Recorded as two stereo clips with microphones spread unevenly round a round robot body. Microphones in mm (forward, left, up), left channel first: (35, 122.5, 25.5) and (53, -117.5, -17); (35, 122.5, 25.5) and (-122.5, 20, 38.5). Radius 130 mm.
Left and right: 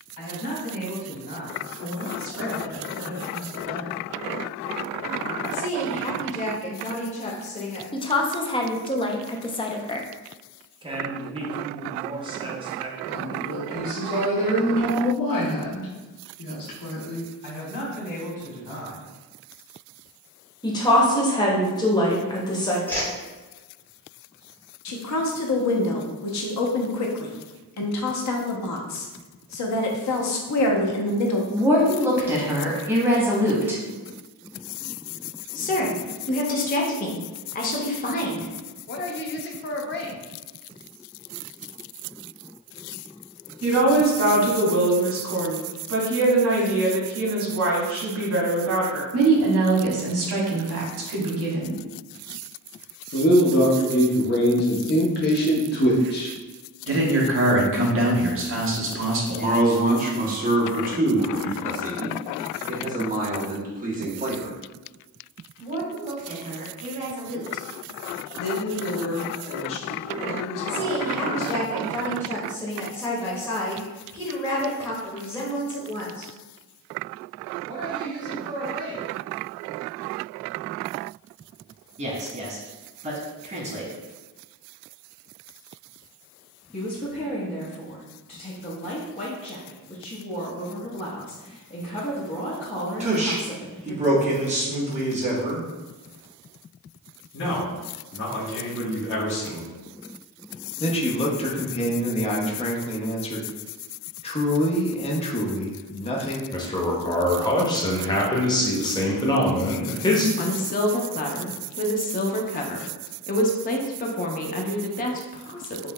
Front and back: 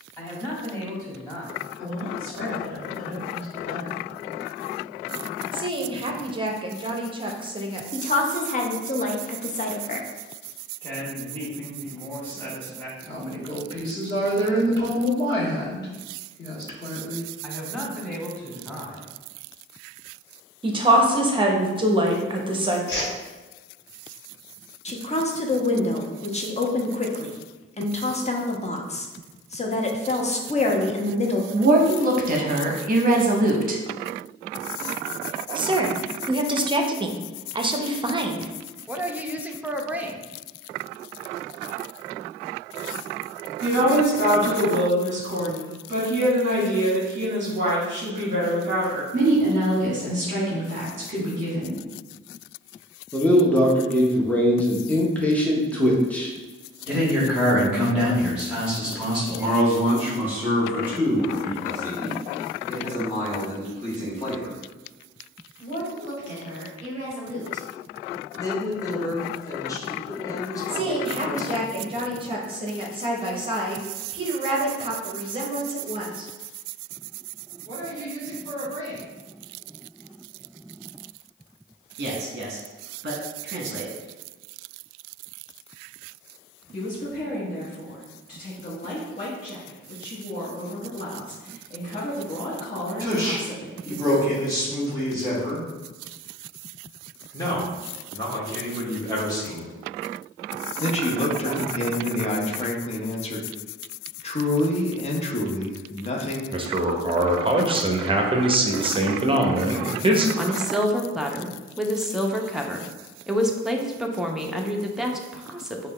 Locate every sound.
0.2 s a man speaking: 105° left, 2.0 m
1.8 s a woman speaking: 65° right, 1.7 m
5.5 s a woman speaking: 155° left, 0.7 m
7.9 s a woman speaking: 20° left, 0.6 m
10.8 s a woman speaking: 40° right, 0.9 m
13.1 s a woman speaking: 95° left, 1.7 m
17.4 s a man speaking: 115° left, 2.0 m
20.6 s a woman speaking: 170° left, 0.7 m
22.9 s a whoosh: 5° left, 1.1 m
24.9 s a woman speaking: 85° left, 0.8 m
31.5 s a woman speaking: 150° right, 0.8 m
35.5 s a woman speaking: 150° left, 0.6 m
38.9 s a woman speaking: 130° left, 0.6 m
43.6 s a woman speaking: 90° right, 1.4 m
49.1 s a woman speaking: 90° right, 1.4 m
53.1 s a man speaking: 100° left, 0.7 m
56.9 s a man speaking: 60° right, 1.1 m
59.4 s a man speaking: 65° right, 0.9 m
61.6 s a man speaking: 45° right, 1.6 m
65.6 s a woman speaking: 25° right, 1.7 m
68.4 s a woman speaking: 105° left, 1.2 m
70.7 s a woman speaking: 175° right, 0.8 m
77.7 s a woman speaking: 25° right, 1.8 m
82.0 s a man speaking: 125° right, 0.9 m
86.7 s a woman speaking: 40° left, 1.1 m
93.0 s a man speaking: 35° right, 1.4 m
97.3 s a man speaking: 85° left, 1.1 m
100.8 s a man speaking: 30° left, 0.6 m
106.5 s a man speaking: 170° left, 0.7 m
110.4 s a woman speaking: 120° left, 0.5 m